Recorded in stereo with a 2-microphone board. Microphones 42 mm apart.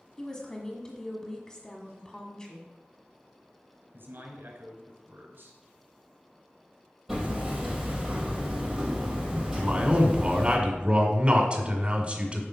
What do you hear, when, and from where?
0.2 s a woman speaking: 15° left (ahead or behind), 1.3 m
3.9 s a man speaking: 60° right (ahead or behind), 2 m
7.1 s hammering: 10° right (ahead or behind), 4.5 m
9.6 s a man speaking: 25° right (ahead or behind), 1.8 m